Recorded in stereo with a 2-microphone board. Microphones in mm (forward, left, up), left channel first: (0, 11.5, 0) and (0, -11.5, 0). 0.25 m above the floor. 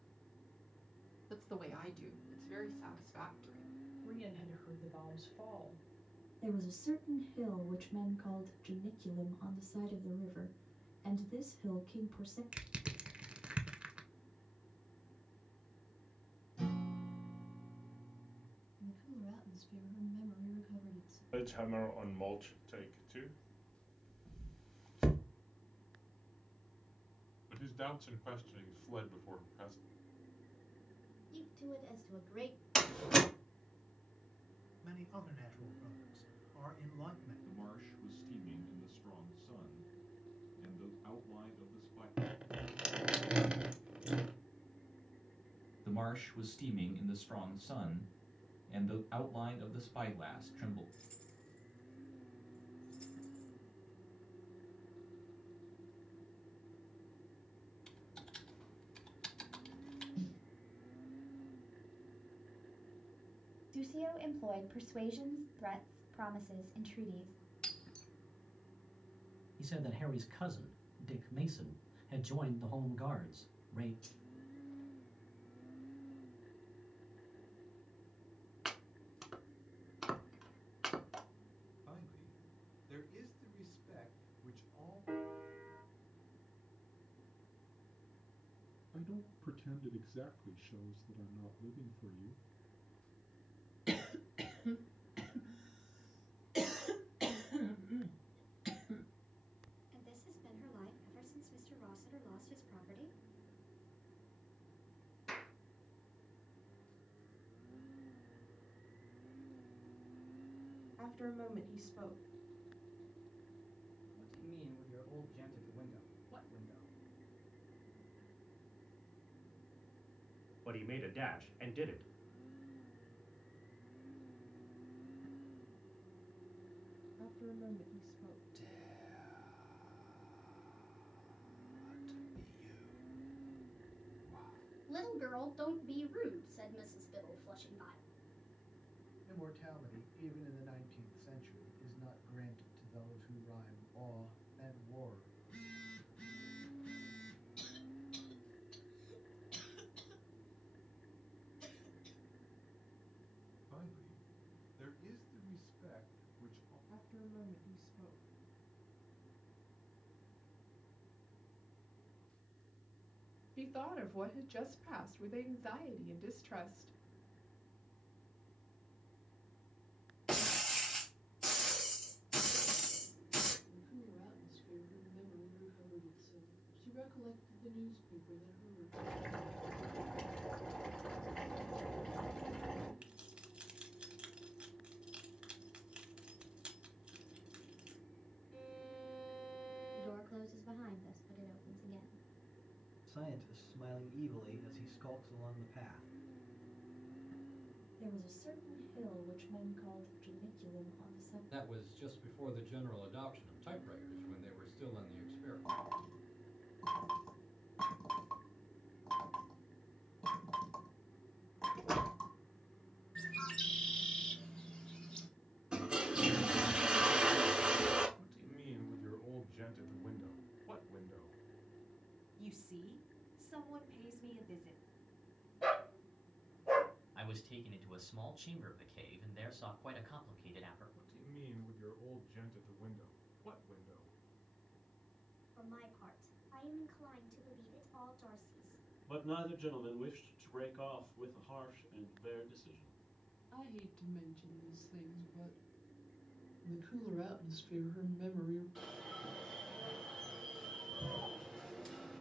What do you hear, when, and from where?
1.3 s a woman speaking: 15° left (ahead or behind), 1.0 m; by 3.7 s 35° left (ahead or behind), 2 m
4.0 s a woman speaking: 5° left (ahead or behind), 0.9 m
6.4 s a woman speaking: 30° left (ahead or behind), 2 m
12.5 s crushing: 45° right (ahead or behind), 0.6 m
16.6 s a guitar: 35° left (ahead or behind), 3 m
18.8 s a woman speaking: 5° right (ahead or behind), 1.8 m
21.3 s hammering: 15° left (ahead or behind), 0.7 m
27.5 s a man speaking: 20° left (ahead or behind), 1.0 m
31.3 s a woman speaking: 35° left (ahead or behind), 3 m
32.8 s a door slam: 25° left (ahead or behind), 1.2 m
34.8 s a man speaking: 10° right (ahead or behind), 1.0 m
37.5 s a man speaking: 15° left (ahead or behind), 3.5 m
42.2 s dripping: 40° right (ahead or behind), 0.7 m
45.9 s a man speaking: 10° left (ahead or behind), 1.5 m
50.9 s keys jangling: 35° left (ahead or behind), 1.0 m
57.9 s typing on a keyboard: 30° left (ahead or behind), 0.7 m
60.1 s a snare drum: 20° left (ahead or behind), 3.5 m
63.7 s a woman speaking: 35° right (ahead or behind), 1.0 m
67.6 s breaking glass: 30° left (ahead or behind), 0.7 m
69.6 s a man speaking: 20° right (ahead or behind), 1.3 m
74.0 s keys jangling: 30° left (ahead or behind), 2.5 m
78.7 s chopping: centre (ahead or behind), 0.7 m
81.9 s a man speaking: 5° left (ahead or behind), 1.7 m
85.1 s a piano: 60° right (ahead or behind), 0.8 m
88.9 s a man speaking: 15° left (ahead or behind), 3 m
93.9 s a cough: 5° right (ahead or behind), 2.5 m
99.9 s a woman speaking: 10° left (ahead or behind), 3 m
105.3 s a clap: 20° left (ahead or behind), 2.5 m
111.0 s a woman speaking: 10° left (ahead or behind), 1.9 m
114.2 s a man speaking: centre (ahead or behind), 2.5 m
120.7 s a man speaking: 20° left (ahead or behind), 0.9 m
127.2 s a woman speaking: 15° left (ahead or behind), 3 m
128.6 s whispering: 5° left (ahead or behind), 1.0 m
134.9 s a woman speaking: 20° left (ahead or behind), 1.2 m
139.3 s a man speaking: 35° left (ahead or behind), 1.7 m
145.4 s a phone buzzing: 45° left (ahead or behind), 1.2 m
147.6 s a cough: 40° left (ahead or behind), 2 m
153.7 s a man speaking: 15° left (ahead or behind), 1.8 m
156.9 s a woman speaking: 5° right (ahead or behind), 2 m
163.6 s a woman speaking: 15° left (ahead or behind), 1.0 m
170.3 s breaking glass: 25° left (ahead or behind), 1.3 m
173.7 s a woman speaking: 10° left (ahead or behind), 1.5 m
178.9 s boiling: 35° left (ahead or behind), 2 m
183.0 s keys jangling: 40° right (ahead or behind), 0.8 m
188.5 s a violin: 5° left (ahead or behind), 2.5 m
190.0 s a woman speaking: 25° left (ahead or behind), 2 m
193.1 s a man speaking: 10° left (ahead or behind), 3 m
198.0 s a woman speaking: 30° left (ahead or behind), 3 m
201.5 s a man speaking: 15° right (ahead or behind), 1.2 m
205.7 s knocking: 25° left (ahead or behind), 1.5 m
211.8 s a splash: 5° left (ahead or behind), 2 m
213.2 s a bird: 30° left (ahead or behind), 1.2 m
215.7 s a toilet flushing: 40° right (ahead or behind), 0.8 m
218.2 s a man speaking: 5° left (ahead or behind), 1.0 m
222.4 s a woman speaking: 5° right (ahead or behind), 0.9 m
225.6 s a dog barking: 20° left (ahead or behind), 3 m
227.2 s a man speaking: centre (ahead or behind), 1.4 m
230.9 s a man speaking: 25° left (ahead or behind), 2.5 m
235.6 s a woman speaking: 30° left (ahead or behind), 2.5 m
239.1 s a man speaking: 30° left (ahead or behind), 2.5 m
243.5 s a woman speaking: 35° left (ahead or behind), 1.4 m
246.6 s a woman speaking: 25° right (ahead or behind), 1.1 m
248.8 s an alarm: 5° left (ahead or behind), 3.5 m